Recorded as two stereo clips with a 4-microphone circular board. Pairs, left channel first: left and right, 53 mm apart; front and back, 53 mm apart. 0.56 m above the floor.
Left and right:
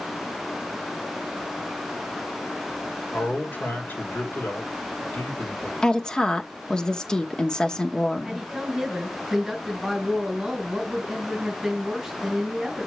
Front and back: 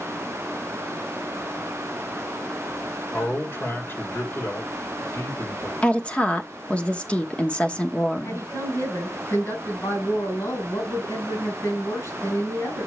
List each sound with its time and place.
3.1 s a man speaking: 40° left, 2.5 m
5.8 s a woman speaking: 35° left, 0.9 m
8.2 s a woman speaking: 10° right, 4.5 m